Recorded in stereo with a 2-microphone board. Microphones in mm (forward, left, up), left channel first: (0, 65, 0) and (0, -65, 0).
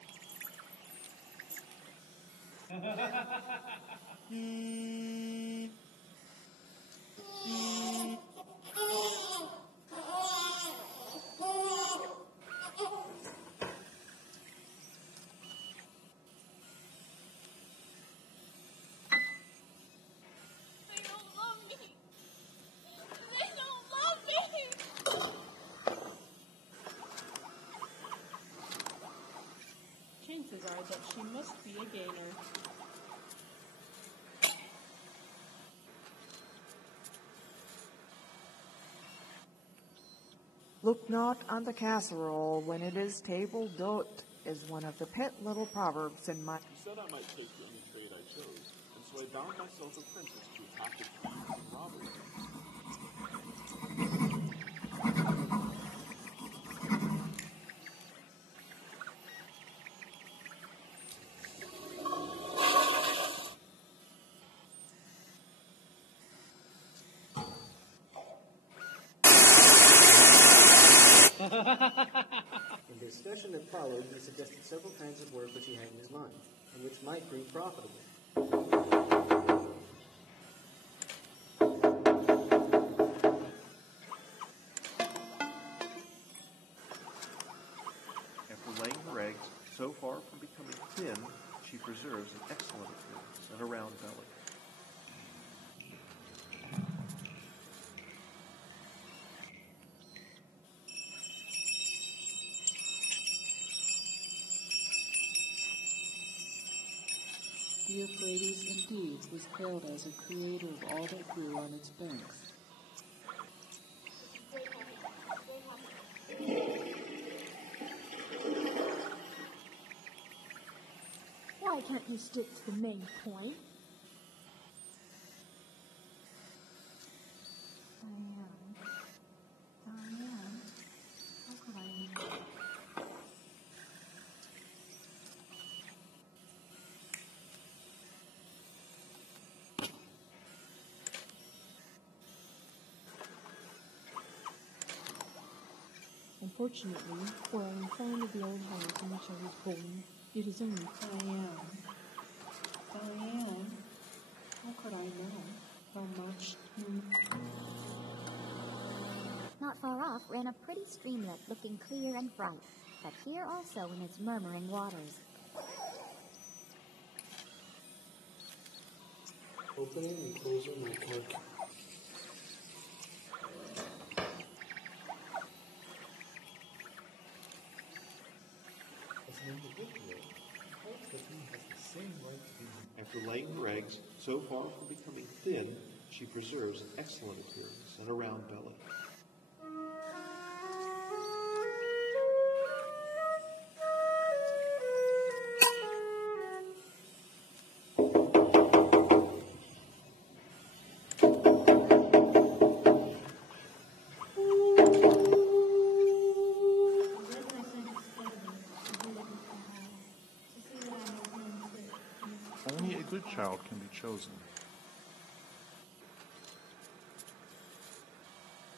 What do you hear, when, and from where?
0.1 s keys jangling: 30° right (ahead or behind), 1.1 m
2.7 s laughter: 80° left, 5.5 m
4.3 s a phone buzzing: 85° left, 0.5 m
7.2 s a baby crying: 45° left (ahead or behind), 6.5 m
13.0 s a drawer: 20° left (ahead or behind), 1.6 m
19.1 s a piano: 15° right (ahead or behind), 1.6 m
20.9 s crying: 45° left (ahead or behind), 0.7 m
25.1 s dishes clattering: 35° left (ahead or behind), 2.5 m
30.2 s a woman speaking: 55° right (ahead or behind), 1.5 m
34.4 s breaking glass: 40° right (ahead or behind), 1.4 m
40.8 s a woman speaking: 20° left (ahead or behind), 0.6 m
46.7 s a man speaking: 45° right (ahead or behind), 1.7 m
51.2 s writing: 25° left (ahead or behind), 8.5 m
57.4 s a finger snap: 10° right (ahead or behind), 2.5 m
61.1 s a toilet flushing: 45° right (ahead or behind), 1.0 m
67.4 s dishes clattering: 50° left (ahead or behind), 4.5 m
69.2 s a hiss: 20° left (ahead or behind), 0.6 m
71.4 s laughter: 60° left (ahead or behind), 0.9 m
72.9 s a man speaking: 25° right (ahead or behind), 2.5 m
78.4 s knocking: centre (ahead or behind), 1.2 m
85.0 s a ringtone: 10° right (ahead or behind), 1.5 m
86.3 s a clink: 15° right (ahead or behind), 6 m
88.5 s a man speaking: 15° left (ahead or behind), 1.3 m
95.1 s dripping: 30° right (ahead or behind), 9 m
100.9 s a bell: 75° right (ahead or behind), 1.2 m
107.9 s a woman speaking: 35° right (ahead or behind), 1.2 m
114.2 s a woman speaking: 40° left (ahead or behind), 4 m
116.3 s a toilet flushing: 80° right, 9.5 m
121.6 s a woman speaking: 30° right (ahead or behind), 0.8 m
128.0 s a woman speaking: 25° left (ahead or behind), 7.5 m
132.2 s dishes clattering: 15° right (ahead or behind), 4.5 m
137.1 s a finger snap: 20° right (ahead or behind), 0.5 m
139.8 s writing: 40° left (ahead or behind), 1.7 m
146.4 s a woman speaking: 55° right (ahead or behind), 0.8 m
151.0 s a woman speaking: 50° left (ahead or behind), 1.9 m
157.1 s a microwave: 35° left (ahead or behind), 1.0 m
159.6 s a woman speaking: 25° right (ahead or behind), 0.6 m
165.3 s a zipper: 25° left (ahead or behind), 2 m
169.8 s keys jangling: 55° left (ahead or behind), 1.9 m
171.7 s a running tap: 90° left, 8.5 m
173.4 s a drawer: 10° right (ahead or behind), 2.0 m
179.3 s a man speaking: 65° right (ahead or behind), 2.5 m
183.0 s a man speaking: 65° right (ahead or behind), 2.5 m
189.6 s a flute: 15° left (ahead or behind), 4 m
195.6 s breaking glass: 20° left (ahead or behind), 0.5 m
198.0 s knocking: 75° left (ahead or behind), 0.9 m
204.4 s a flute: 40° left (ahead or behind), 3.5 m
207.1 s a woman speaking: 80° left, 8.5 m
212.7 s a man speaking: 5° right (ahead or behind), 0.7 m